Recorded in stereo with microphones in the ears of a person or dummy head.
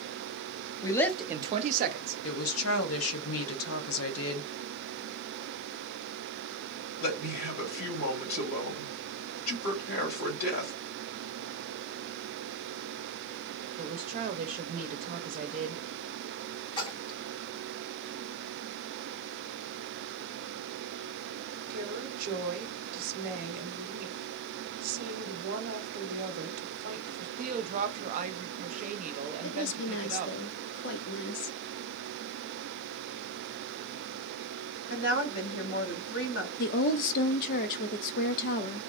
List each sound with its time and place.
0.8 s a woman speaking: 25° left (ahead or behind), 0.8 m; by 2.1 s 70° right (ahead or behind), 0.9 m
2.2 s a woman speaking: 75° left (ahead or behind), 1.0 m
7.0 s a man speaking: 60° left (ahead or behind), 1.6 m
13.8 s a woman speaking: 40° right (ahead or behind), 0.5 m
16.8 s a splash: 25° left (ahead or behind), 0.8 m
21.7 s a woman speaking: 55° right (ahead or behind), 0.9 m
27.4 s a woman speaking: 40° right (ahead or behind), 0.6 m
29.4 s a woman speaking: 55° left (ahead or behind), 0.5 m
34.9 s a woman speaking: 80° left, 1.2 m
36.6 s a woman speaking: 55° left (ahead or behind), 0.5 m